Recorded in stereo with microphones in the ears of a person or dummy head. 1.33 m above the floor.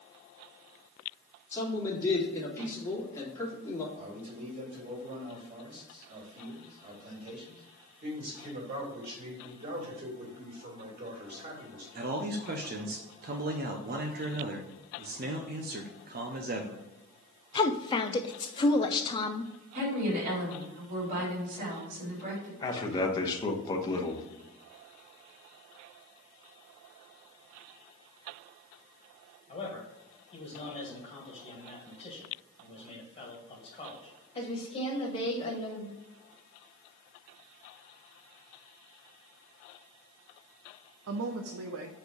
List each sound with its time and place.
1.5 s a man speaking: 20° left (ahead or behind), 2.5 m
4.0 s a man speaking: 40° right (ahead or behind), 2.5 m
8.0 s a man speaking: 45° right (ahead or behind), 2.5 m
11.9 s a man speaking: 45° right (ahead or behind), 0.7 m
17.6 s a woman speaking: 20° left (ahead or behind), 0.5 m
19.8 s a woman speaking: 40° right (ahead or behind), 3 m
22.6 s a man speaking: 25° left (ahead or behind), 1.1 m
29.5 s a man speaking: 30° left (ahead or behind), 1.7 m
34.4 s a woman speaking: 25° left (ahead or behind), 1.6 m
41.1 s a woman speaking: 80° right, 0.7 m